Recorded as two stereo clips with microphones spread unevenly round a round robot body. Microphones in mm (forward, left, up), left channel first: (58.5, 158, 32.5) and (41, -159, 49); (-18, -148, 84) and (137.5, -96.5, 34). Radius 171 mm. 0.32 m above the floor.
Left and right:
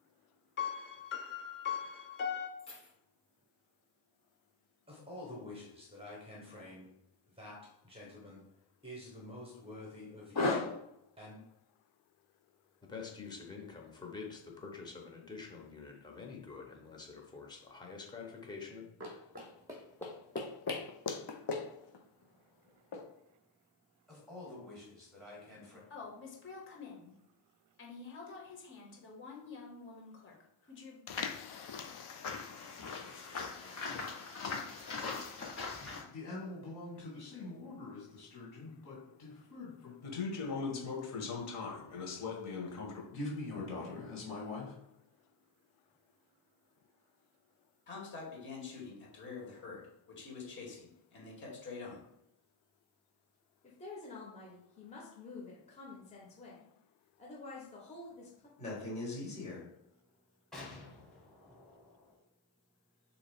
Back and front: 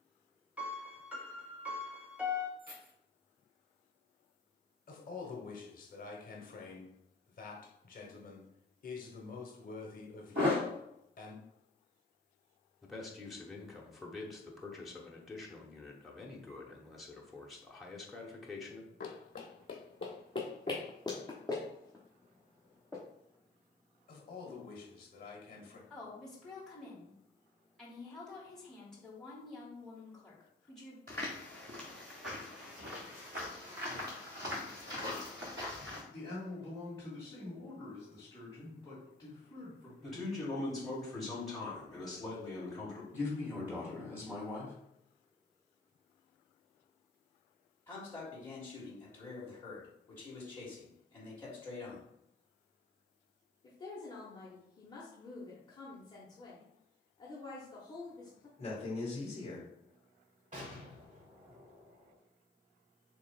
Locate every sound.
0.6 s a piano: 65° left, 0.6 m
2.6 s keys jangling: 15° left, 2 m
4.9 s a man speaking: 160° right, 1.0 m
10.3 s a thud: 50° left, 2.5 m
12.8 s a man speaking: 50° left, 0.9 m
19.0 s running footsteps: 145° right, 0.9 m; by 23.0 s 100° left, 1.8 m
24.1 s a man speaking: 175° left, 1.8 m
25.9 s a woman speaking: 90° left, 1.4 m
31.1 s footsteps: 90° left, 0.6 m; by 36.0 s 35° left, 3.5 m
36.1 s a man speaking: 115° left, 2.5 m
40.0 s a man speaking: 95° left, 1.4 m
43.1 s a man speaking: 70° left, 2.0 m
47.9 s a man speaking: 105° left, 1.7 m
53.6 s a woman speaking: 125° left, 0.9 m
58.6 s a man speaking: 140° left, 1.8 m
60.5 s an explosion: straight ahead, 2.0 m